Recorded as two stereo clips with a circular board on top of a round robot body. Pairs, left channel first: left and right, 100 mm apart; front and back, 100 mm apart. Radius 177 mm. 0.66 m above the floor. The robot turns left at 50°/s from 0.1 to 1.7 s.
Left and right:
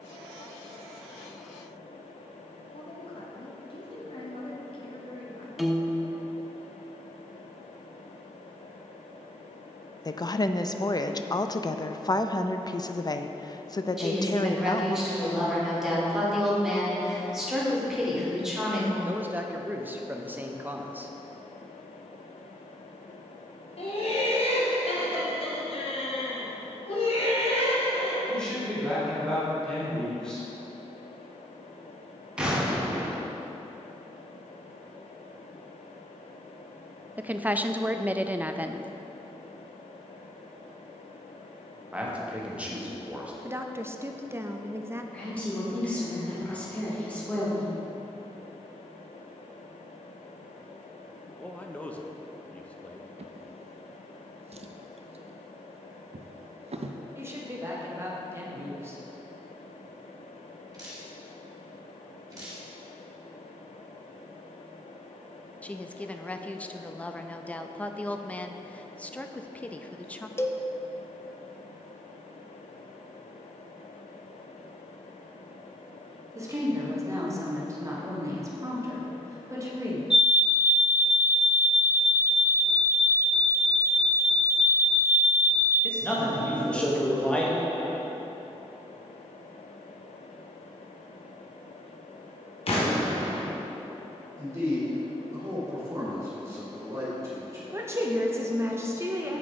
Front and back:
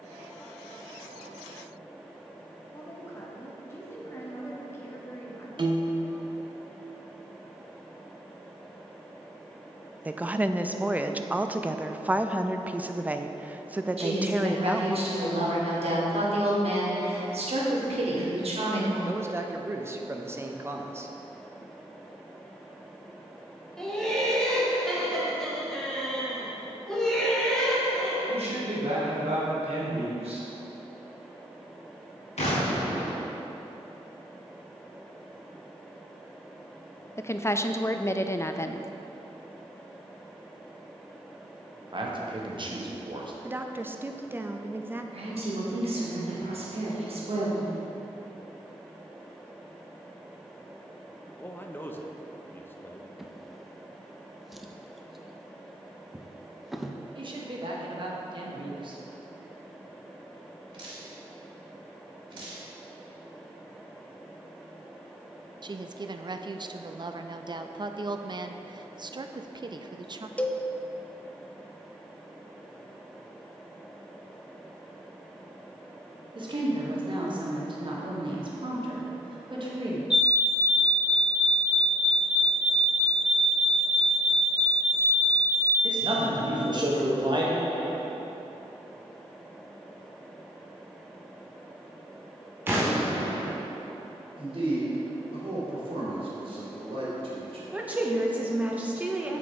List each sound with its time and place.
2.7 s a woman speaking: 65° left, 1.7 m
5.6 s a piano: straight behind, 1.0 m
10.1 s a woman speaking: 110° left, 0.6 m
14.0 s a woman speaking: 175° right, 2 m
19.1 s a man speaking: 145° right, 0.9 m
23.8 s laughter: 85° left, 2.5 m
28.3 s a man speaking: 175° left, 3 m
32.4 s an explosion: 10° right, 1.8 m
37.2 s a woman speaking: 30° right, 0.6 m
41.9 s a man speaking: 165° right, 1.6 m
43.4 s a woman speaking: 130° right, 0.7 m
45.1 s a woman speaking: 165° left, 2.5 m
51.4 s a man speaking: 35° left, 0.9 m
53.2 s a drawer: 90° right, 0.5 m
57.1 s a man speaking: 150° right, 1.5 m
60.7 s dripping: 145° right, 2.5 m
65.6 s a woman speaking: 165° left, 0.6 m
70.4 s a cowbell: 65° left, 0.8 m
76.3 s a woman speaking: 145° right, 1.8 m
80.1 s a fire alarm: 15° right, 2.5 m
85.8 s a man speaking: 165° left, 1.6 m
92.7 s an explosion: 110° left, 1.9 m
94.4 s a man speaking: 155° right, 3 m
97.7 s a woman speaking: 120° right, 1.0 m